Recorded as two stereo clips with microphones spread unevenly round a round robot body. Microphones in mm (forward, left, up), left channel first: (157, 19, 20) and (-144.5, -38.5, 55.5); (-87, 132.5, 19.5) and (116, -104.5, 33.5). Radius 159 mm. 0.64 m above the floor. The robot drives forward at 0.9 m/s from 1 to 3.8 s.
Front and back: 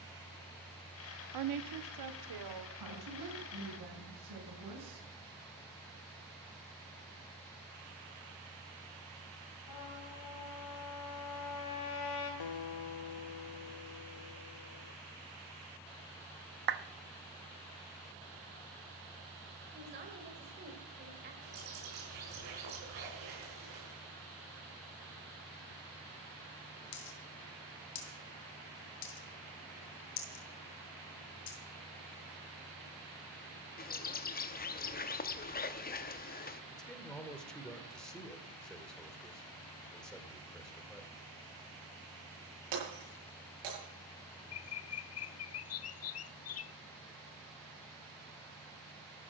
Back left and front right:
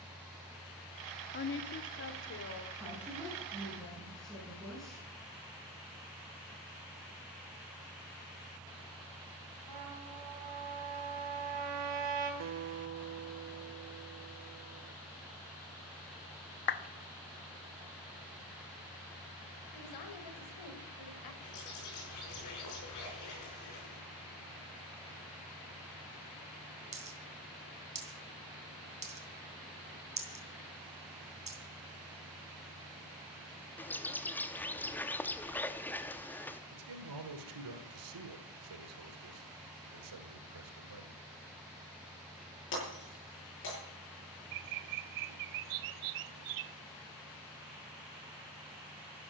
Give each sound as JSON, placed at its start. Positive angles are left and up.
{"t": 1.3, "sound": "a woman speaking", "azimuth_deg": 180, "distance_m": 1.1}
{"t": 2.8, "sound": "a woman speaking", "azimuth_deg": -135, "distance_m": 6.5}
{"t": 9.7, "sound": "a trumpet", "azimuth_deg": -20, "distance_m": 4.5}
{"t": 12.4, "sound": "a guitar", "azimuth_deg": -5, "distance_m": 0.6}
{"t": 16.7, "sound": "a clap", "azimuth_deg": 150, "distance_m": 0.9}
{"t": 19.7, "sound": "a woman speaking", "azimuth_deg": 130, "distance_m": 3.5}
{"t": 21.4, "sound": "a bird", "azimuth_deg": 165, "distance_m": 7.0}
{"t": 26.9, "sound": "a dropped coin", "azimuth_deg": 20, "distance_m": 3.0}
{"t": 33.8, "sound": "a bird", "azimuth_deg": 50, "distance_m": 0.9}
{"t": 36.7, "sound": "a man speaking", "azimuth_deg": -75, "distance_m": 2.0}
{"t": 42.7, "sound": "breaking glass", "azimuth_deg": -175, "distance_m": 8.5}
{"t": 44.5, "sound": "a bird", "azimuth_deg": -25, "distance_m": 0.5}